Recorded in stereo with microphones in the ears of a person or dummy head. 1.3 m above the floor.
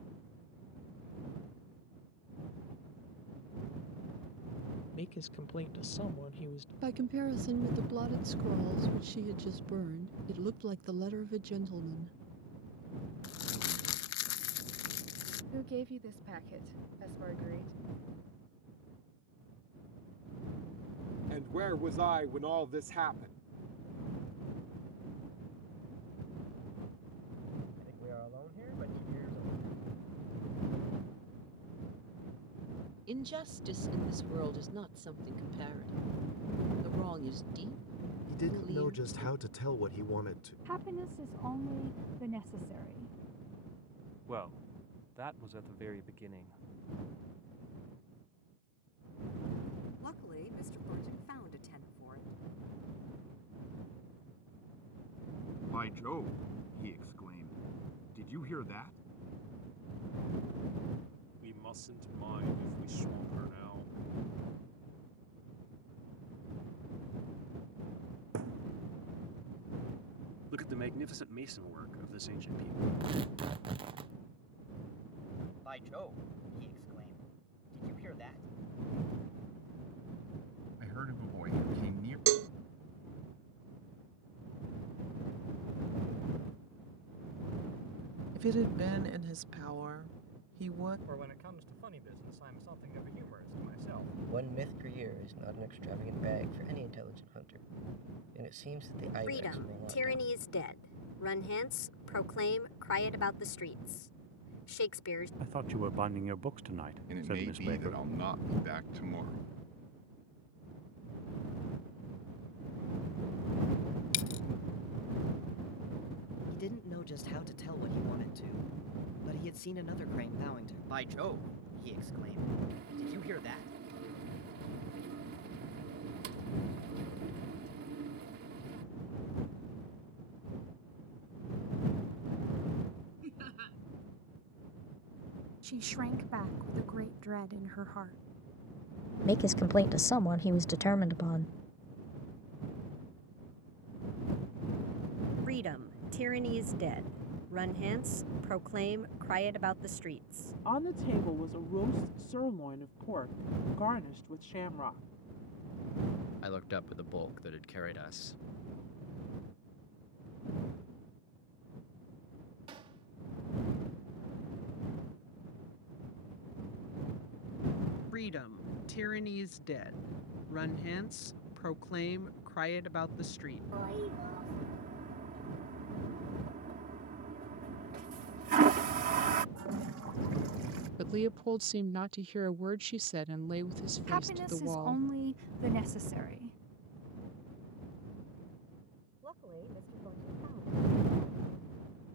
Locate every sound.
4.9 s a woman speaking: 35° left (ahead or behind)
6.8 s a woman speaking: 45° right (ahead or behind)
13.2 s crumpling: 80° left
15.5 s a woman speaking: 55° right (ahead or behind)
21.3 s a woman speaking: 45° right (ahead or behind)
27.8 s a man speaking: 50° right (ahead or behind)
33.1 s a woman speaking: 25° right (ahead or behind)
38.3 s a man speaking: 85° left
40.6 s a woman speaking: 15° right (ahead or behind)
44.3 s a man speaking: 15° right (ahead or behind)
50.0 s a woman speaking: 65° left (ahead or behind)
55.7 s a man speaking: 10° left (ahead or behind)
61.4 s a man speaking: 65° right (ahead or behind)
68.3 s a thud: 75° right (ahead or behind)
70.5 s a man speaking: 80° right
73.0 s tearing paper: 30° right (ahead or behind)
75.7 s a man speaking: centre (ahead or behind)
80.8 s a man speaking: 70° right (ahead or behind)
82.3 s a cowbell: 65° right (ahead or behind)
88.3 s a woman speaking: 65° right (ahead or behind)
91.1 s a man speaking: 55° right (ahead or behind)
94.3 s a man speaking: 40° right (ahead or behind)
99.3 s a woman speaking: 80° left
105.4 s a man speaking: 35° right (ahead or behind)
107.1 s a man speaking: 50° right (ahead or behind)
114.1 s a dropped coin: 65° left (ahead or behind)
116.5 s a man speaking: 50° left (ahead or behind)
120.9 s a man speaking: 60° right (ahead or behind)
122.7 s dishes clattering: 50° right (ahead or behind)
133.2 s laughter: 45° right (ahead or behind)
135.6 s a woman speaking: 85° right
139.2 s a woman speaking: 15° left (ahead or behind)
145.5 s a woman speaking: 40° right (ahead or behind)
150.7 s a woman speaking: 30° left (ahead or behind)
156.4 s a man speaking: 60° left (ahead or behind)
162.7 s a gunshot: 30° right (ahead or behind)
168.1 s a woman speaking: 55° left (ahead or behind)
173.7 s a toilet flushing: 40° right (ahead or behind)
179.6 s a toilet flushing: 75° right (ahead or behind)
181.0 s a woman speaking: 30° right (ahead or behind)
184.1 s a woman speaking: 50° right (ahead or behind)
189.2 s a woman speaking: 25° right (ahead or behind)